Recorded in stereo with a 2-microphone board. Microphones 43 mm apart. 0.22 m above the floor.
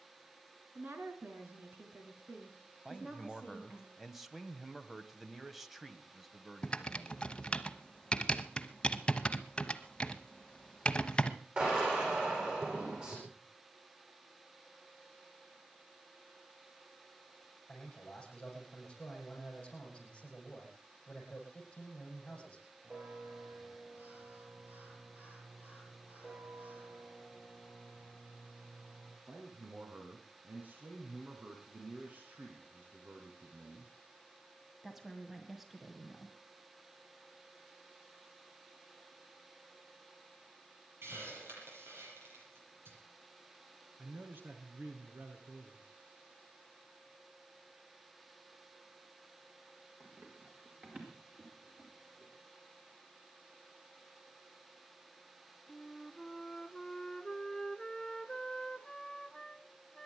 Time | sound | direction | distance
0.8 | a woman speaking | 65° right (ahead or behind) | 3 m
2.9 | a man speaking | 5° right (ahead or behind) | 1.2 m
6.6 | typing on a keyboard | 25° left (ahead or behind) | 0.9 m
11.6 | a drill | 30° right (ahead or behind) | 9 m
17.7 | a man speaking | 25° left (ahead or behind) | 7.5 m
22.8 | a bell | 45° right (ahead or behind) | 4 m
29.3 | a man speaking | 45° right (ahead or behind) | 3 m
34.8 | a woman speaking | 5° right (ahead or behind) | 1.8 m
41.0 | a hiss | 75° right (ahead or behind) | 8 m
44.0 | a man speaking | 60° right (ahead or behind) | 2.5 m
50.0 | running footsteps | 45° right (ahead or behind) | 6 m
55.7 | a flute | 10° left (ahead or behind) | 0.6 m